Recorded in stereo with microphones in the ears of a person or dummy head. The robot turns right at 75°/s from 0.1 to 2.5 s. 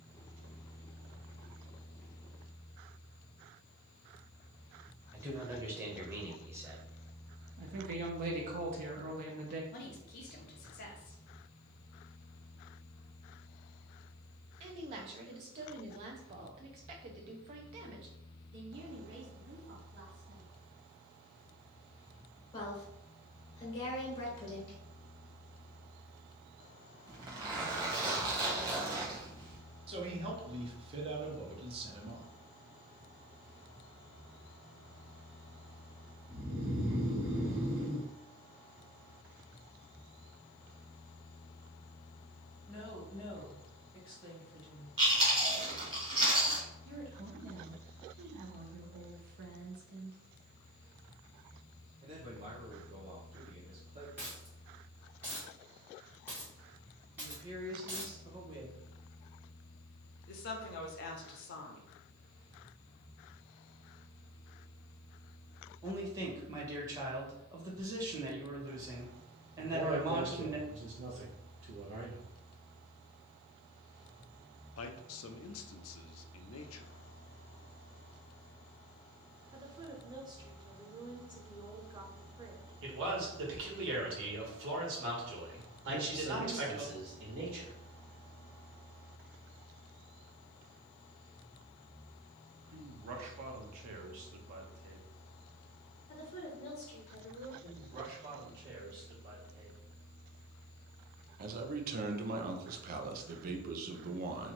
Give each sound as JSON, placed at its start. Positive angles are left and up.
{"t": 5.1, "sound": "a man speaking", "side_deg": -15, "distance_m": 0.8}
{"t": 7.6, "sound": "a woman speaking", "side_deg": -45, "distance_m": 0.9}
{"t": 9.7, "sound": "a woman speaking", "side_deg": 45, "distance_m": 0.8}
{"t": 14.6, "sound": "a woman speaking", "side_deg": -35, "distance_m": 0.7}
{"t": 18.5, "sound": "a woman speaking", "side_deg": -65, "distance_m": 2.0}
{"t": 22.5, "sound": "a woman speaking", "side_deg": 20, "distance_m": 1.3}
{"t": 27.1, "sound": "a zipper", "side_deg": -25, "distance_m": 1.1}
{"t": 29.9, "sound": "a man speaking", "side_deg": -30, "distance_m": 1.0}
{"t": 36.3, "sound": "snoring", "side_deg": -50, "distance_m": 2.0}
{"t": 42.7, "sound": "a woman speaking", "side_deg": 0, "distance_m": 1.5}
{"t": 45.0, "sound": "chewing", "side_deg": -35, "distance_m": 1.5}
{"t": 46.9, "sound": "a woman speaking", "side_deg": -50, "distance_m": 0.9}
{"t": 52.0, "sound": "a man speaking", "side_deg": -45, "distance_m": 0.8}
{"t": 54.2, "sound": "a dropped coin", "side_deg": -10, "distance_m": 1.0}
{"t": 57.2, "sound": "a woman speaking", "side_deg": -30, "distance_m": 1.1}
{"t": 60.3, "sound": "a woman speaking", "side_deg": 55, "distance_m": 0.8}
{"t": 65.8, "sound": "a man speaking", "side_deg": -25, "distance_m": 1.4}
{"t": 69.6, "sound": "a man speaking", "side_deg": -80, "distance_m": 0.9}
{"t": 74.8, "sound": "a man speaking", "side_deg": 80, "distance_m": 0.6}
{"t": 79.5, "sound": "a woman speaking", "side_deg": -20, "distance_m": 0.8}
{"t": 82.8, "sound": "a man speaking", "side_deg": -75, "distance_m": 1.6}
{"t": 85.8, "sound": "a man speaking", "side_deg": -80, "distance_m": 1.5}
{"t": 92.7, "sound": "a man speaking", "side_deg": -50, "distance_m": 0.8}
{"t": 96.1, "sound": "a woman speaking", "side_deg": 40, "distance_m": 0.8}
{"t": 97.6, "sound": "a man speaking", "side_deg": -65, "distance_m": 1.5}
{"t": 101.4, "sound": "a man speaking", "side_deg": -50, "distance_m": 0.7}